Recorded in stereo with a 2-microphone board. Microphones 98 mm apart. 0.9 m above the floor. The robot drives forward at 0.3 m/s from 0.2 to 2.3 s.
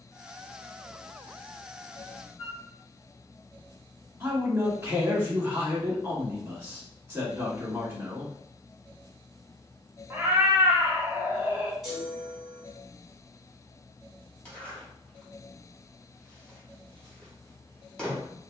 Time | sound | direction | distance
2.4 | a flute | 10° right (ahead or behind) | 1.4 m
4.2 | a man speaking | 20° right (ahead or behind) | 1.5 m
10.1 | a cat meowing | 20° right (ahead or behind) | 0.7 m
11.8 | a chime | 5° right (ahead or behind) | 1.7 m
14.4 | a zipper | 10° left (ahead or behind) | 1.3 m